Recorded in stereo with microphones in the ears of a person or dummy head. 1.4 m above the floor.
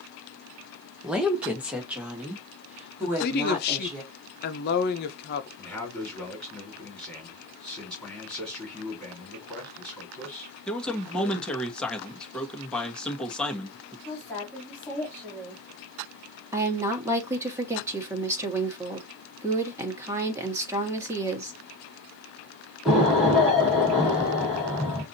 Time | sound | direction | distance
1.0 | a woman speaking | centre (ahead or behind) | 0.8 m
3.0 | a woman speaking | 60° left (ahead or behind) | 0.9 m
5.6 | a man speaking | 5° left (ahead or behind) | 4 m
10.7 | a man speaking | 5° left (ahead or behind) | 1.3 m
14.1 | a woman speaking | 5° left (ahead or behind) | 3 m
16.5 | a woman speaking | 10° right (ahead or behind) | 1.6 m
22.9 | an explosion | 5° right (ahead or behind) | 3 m